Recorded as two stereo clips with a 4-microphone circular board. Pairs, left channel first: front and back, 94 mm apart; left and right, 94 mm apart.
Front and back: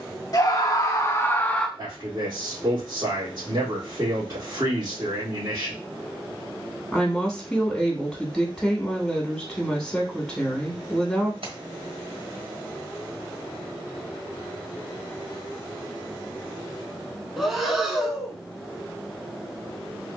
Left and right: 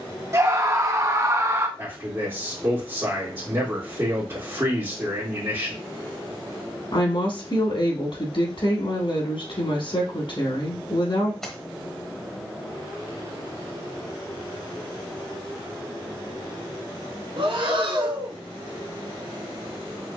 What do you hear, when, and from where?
0.3 s a scream: 40° right, 1.4 m; by 1.7 s 75° right, 0.8 m
1.8 s a man speaking: 140° right, 1.8 m
6.9 s a woman speaking: 85° left, 3 m
11.4 s a splash: 175° left, 1.3 m
17.4 s breathing: 95° right, 1.3 m